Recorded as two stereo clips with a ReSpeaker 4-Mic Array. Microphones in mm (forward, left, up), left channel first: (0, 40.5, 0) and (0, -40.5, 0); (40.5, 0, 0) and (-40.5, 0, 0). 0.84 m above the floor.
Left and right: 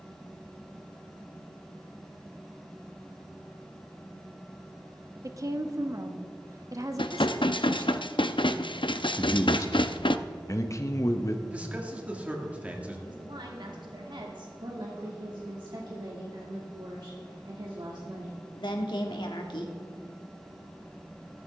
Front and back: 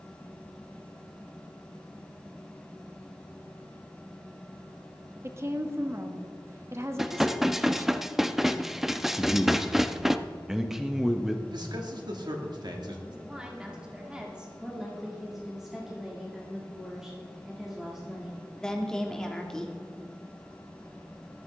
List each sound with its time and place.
5.2 s a woman speaking: 130° right, 1.1 m
7.0 s dishes clattering: 95° left, 0.5 m
9.2 s a man speaking: 95° left, 1.0 m
11.5 s a man speaking: 160° right, 1.9 m
13.1 s a woman speaking: 100° right, 2.0 m
14.6 s a woman speaking: 95° right, 2 m
18.6 s a woman speaking: 80° left, 1.9 m